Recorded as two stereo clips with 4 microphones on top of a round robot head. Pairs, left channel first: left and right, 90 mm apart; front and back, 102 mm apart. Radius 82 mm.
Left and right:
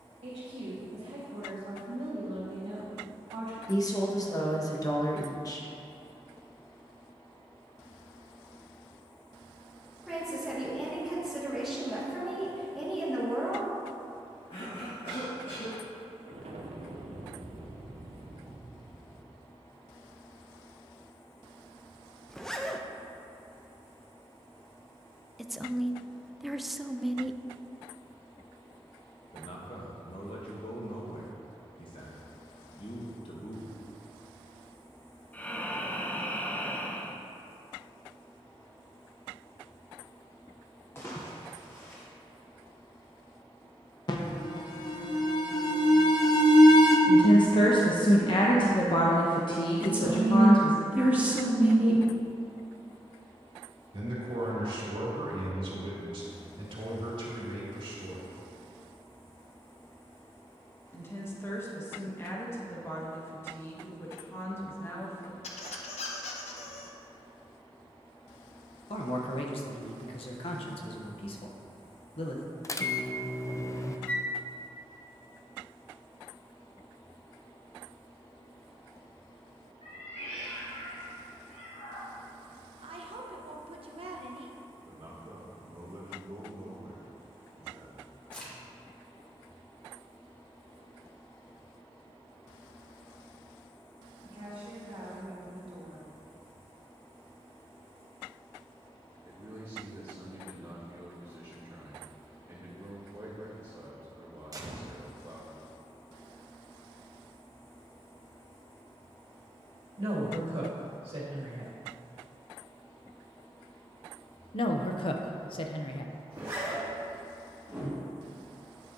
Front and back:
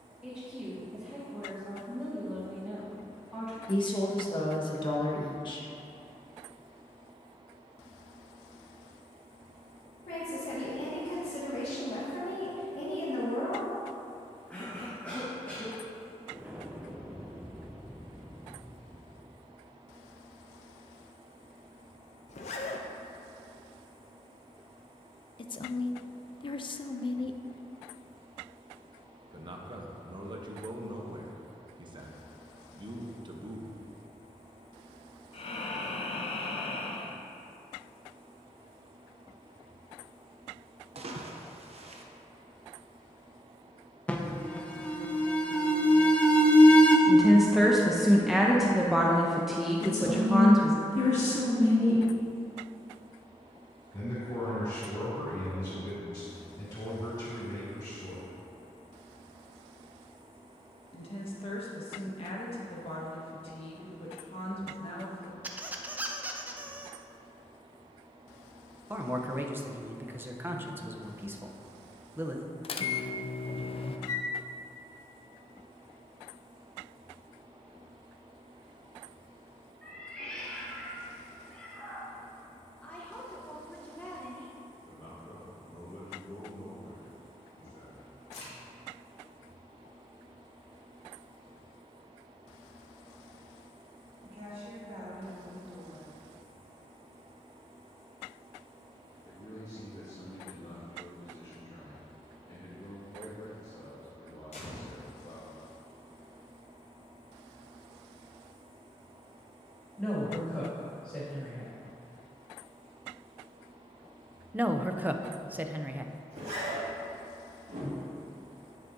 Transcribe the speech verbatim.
These sold as though it's a dollar each. Francis, have you any consideration left for me? Any in the world? It's only, there are so many. The Naka won't let you go nowhere, he said. You to boot. Intense thirst was soon added to the bodily fatigue in such bonds was, there are so many. Then the coroner swore her in as a witness and told her to remain restored. Intense thirst was soon added to the bodily fatigue with which Hans was now far more courageous than me because her conscience was more peaceful. Lilith. No, her cook, said Henrietta. No, her cook, said Henrietta.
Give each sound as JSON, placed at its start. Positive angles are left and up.
{"t": 0.2, "sound": "a woman speaking", "azimuth_deg": -95, "distance_m": 1.5}
{"t": 3.7, "sound": "a woman speaking", "azimuth_deg": 40, "distance_m": 1.5}
{"t": 10.1, "sound": "a woman speaking", "azimuth_deg": 0, "distance_m": 2.0}
{"t": 14.5, "sound": "a cough", "azimuth_deg": 75, "distance_m": 1.6}
{"t": 16.2, "sound": "an explosion", "azimuth_deg": -100, "distance_m": 0.7}
{"t": 22.3, "sound": "a zipper", "azimuth_deg": 5, "distance_m": 0.6}
{"t": 25.4, "sound": "a woman speaking", "azimuth_deg": 0, "distance_m": 0.6}
{"t": 29.3, "sound": "a man speaking", "azimuth_deg": 135, "distance_m": 1.0}
{"t": 35.3, "sound": "breathing", "azimuth_deg": 20, "distance_m": 0.9}
{"t": 41.0, "sound": "a splash", "azimuth_deg": 160, "distance_m": 0.8}
{"t": 44.1, "sound": "an alarm", "azimuth_deg": 75, "distance_m": 0.6}
{"t": 47.1, "sound": "a woman speaking", "azimuth_deg": 95, "distance_m": 0.8}
{"t": 49.8, "sound": "a woman speaking", "azimuth_deg": -20, "distance_m": 3.0}
{"t": 53.9, "sound": "a man speaking", "azimuth_deg": -65, "distance_m": 2.5}
{"t": 60.9, "sound": "a woman speaking", "azimuth_deg": 30, "distance_m": 1.8}
{"t": 65.4, "sound": "a squeak", "azimuth_deg": 105, "distance_m": 0.6}
{"t": 68.9, "sound": "a man speaking", "azimuth_deg": 110, "distance_m": 0.9}
{"t": 72.6, "sound": "a microwave", "azimuth_deg": 30, "distance_m": 0.5}
{"t": 74.1, "sound": "a flute", "azimuth_deg": 30, "distance_m": 0.6}
{"t": 79.8, "sound": "a cat meowing", "azimuth_deg": 80, "distance_m": 1.9}
{"t": 82.8, "sound": "a woman speaking", "azimuth_deg": -80, "distance_m": 1.0}
{"t": 84.8, "sound": "a man speaking", "azimuth_deg": -45, "distance_m": 1.9}
{"t": 88.3, "sound": "a crack", "azimuth_deg": 15, "distance_m": 2.5}
{"t": 94.2, "sound": "a woman speaking", "azimuth_deg": -135, "distance_m": 1.6}
{"t": 99.2, "sound": "a man speaking", "azimuth_deg": -30, "distance_m": 2.5}
{"t": 104.5, "sound": "a gunshot", "azimuth_deg": -40, "distance_m": 0.8}
{"t": 110.0, "sound": "a woman speaking", "azimuth_deg": -80, "distance_m": 2.0}
{"t": 114.5, "sound": "a woman speaking", "azimuth_deg": 105, "distance_m": 0.6}
{"t": 116.3, "sound": "a zipper", "azimuth_deg": -155, "distance_m": 2.5}
{"t": 117.7, "sound": "a whoosh", "azimuth_deg": -165, "distance_m": 1.9}